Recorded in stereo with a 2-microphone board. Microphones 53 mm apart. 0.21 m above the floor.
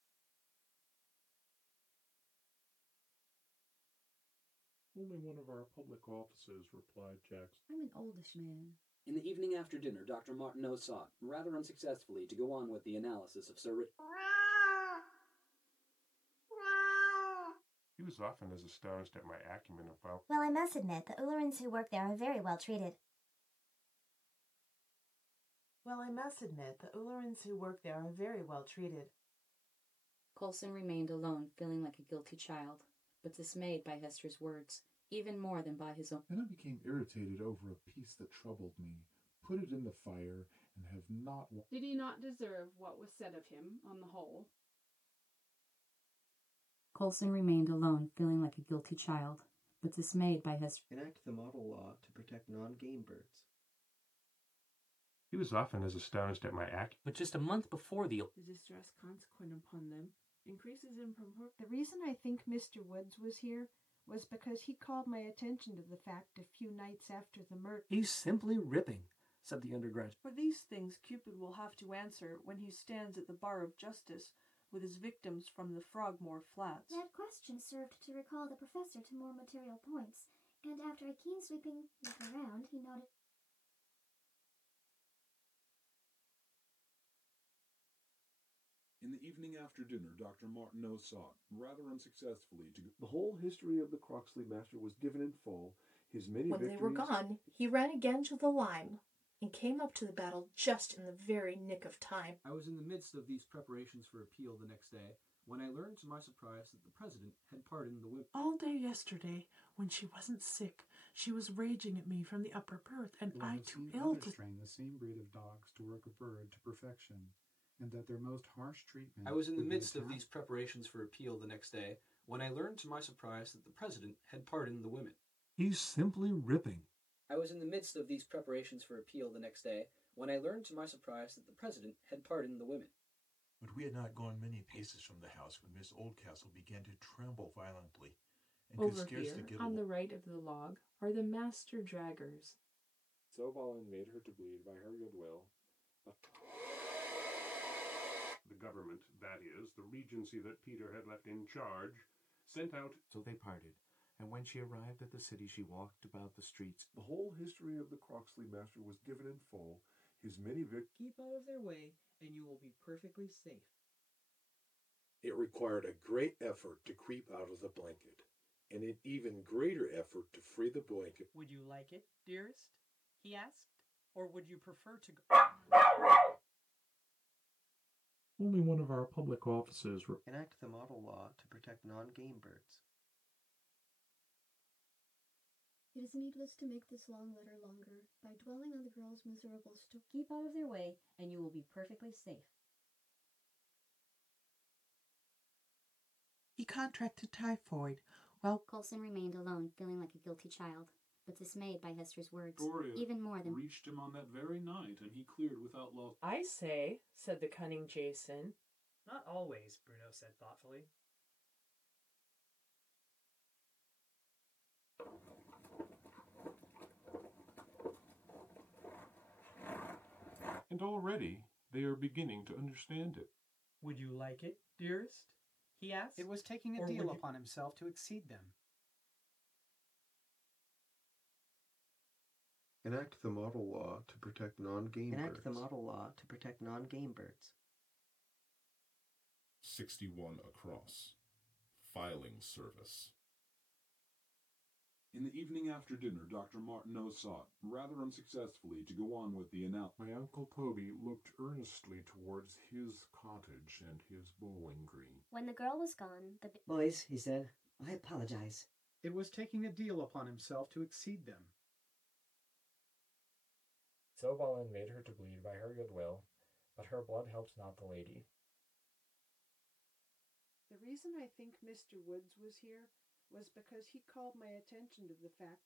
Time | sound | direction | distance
5.0 | a man speaking | 20° right (ahead or behind) | 2 m
7.7 | a woman speaking | 55° right (ahead or behind) | 2.5 m
9.1 | a man speaking | centre (ahead or behind) | 4 m
14.0 | a cat meowing | 10° left (ahead or behind) | 0.5 m
18.0 | a man speaking | 10° right (ahead or behind) | 1.2 m
20.3 | a woman speaking | 10° right (ahead or behind) | 1.3 m
25.9 | a woman speaking | 35° left (ahead or behind) | 1.4 m
30.4 | a woman speaking | 5° left (ahead or behind) | 3.5 m
36.3 | a man speaking | 40° right (ahead or behind) | 4 m
41.7 | a woman speaking | 20° right (ahead or behind) | 3 m
47.0 | a woman speaking | 45° left (ahead or behind) | 1.4 m
50.9 | a man speaking | 10° left (ahead or behind) | 4 m
55.3 | a man speaking | 20° left (ahead or behind) | 1.1 m
57.0 | a man speaking | 10° left (ahead or behind) | 1.0 m
58.4 | a woman speaking | 30° left (ahead or behind) | 3 m
61.6 | a woman speaking | 25° left (ahead or behind) | 1.6 m
67.9 | a man speaking | 5° left (ahead or behind) | 1.1 m
70.2 | a woman speaking | 20° left (ahead or behind) | 1.6 m
76.9 | a woman speaking | 30° left (ahead or behind) | 2.0 m
82.0 | a camera shutter | 60° left (ahead or behind) | 2.5 m
89.0 | a man speaking | 45° right (ahead or behind) | 4 m
93.0 | a man speaking | 25° right (ahead or behind) | 3.5 m
96.5 | a woman speaking | 40° right (ahead or behind) | 3.5 m
102.4 | a man speaking | 40° right (ahead or behind) | 2 m
108.3 | a woman speaking | 40° right (ahead or behind) | 1.2 m
113.3 | a man speaking | 50° right (ahead or behind) | 3 m
119.2 | a man speaking | 20° left (ahead or behind) | 1.8 m
125.6 | a man speaking | 5° right (ahead or behind) | 1.1 m
127.3 | a man speaking | 30° right (ahead or behind) | 4 m
133.6 | a man speaking | 5° right (ahead or behind) | 2.0 m
138.8 | a woman speaking | 5° left (ahead or behind) | 2.5 m
143.3 | a man speaking | 5° right (ahead or behind) | 4 m
146.2 | a hair dryer | 35° right (ahead or behind) | 3.5 m
148.4 | a man speaking | 25° left (ahead or behind) | 1.5 m
153.1 | a man speaking | 40° left (ahead or behind) | 1.4 m
156.9 | a man speaking | 45° right (ahead or behind) | 2.5 m
160.9 | a woman speaking | 15° right (ahead or behind) | 3.5 m
165.2 | a man speaking | centre (ahead or behind) | 3.5 m
171.3 | a woman speaking | 15° right (ahead or behind) | 1.1 m
175.3 | a dog barking | 15° right (ahead or behind) | 3.5 m
178.4 | a man speaking | 25° right (ahead or behind) | 1.2 m
180.3 | a man speaking | 20° right (ahead or behind) | 1.3 m
185.9 | a woman speaking | 25° left (ahead or behind) | 3 m
190.1 | a woman speaking | 20° right (ahead or behind) | 1.3 m
196.6 | a woman speaking | 15° right (ahead or behind) | 1.4 m
198.7 | a woman speaking | 10° left (ahead or behind) | 1.8 m
202.6 | a man speaking | 30° right (ahead or behind) | 2 m
206.2 | a woman speaking | 40° right (ahead or behind) | 3.5 m
209.1 | a man speaking | 5° left (ahead or behind) | 3.5 m
215.0 | breathing | 35° left (ahead or behind) | 1.7 m
220.7 | a man speaking | 40° right (ahead or behind) | 1.5 m
223.8 | a woman speaking | 25° left (ahead or behind) | 1.4 m
226.2 | a man speaking | centre (ahead or behind) | 1.4 m
232.8 | a man speaking | 15° right (ahead or behind) | 2.5 m
235.1 | a man speaking | 20° right (ahead or behind) | 1.3 m
239.6 | a man speaking | 5° left (ahead or behind) | 4.5 m
245.1 | a man speaking | 35° right (ahead or behind) | 2 m
250.0 | a man speaking | 50° right (ahead or behind) | 1.5 m
255.3 | a woman speaking | 20° left (ahead or behind) | 1.0 m
256.7 | a man speaking | centre (ahead or behind) | 2.0 m
259.0 | a man speaking | 15° right (ahead or behind) | 2.5 m
264.2 | a man speaking | 35° right (ahead or behind) | 4.5 m
270.7 | a woman speaking | centre (ahead or behind) | 3.5 m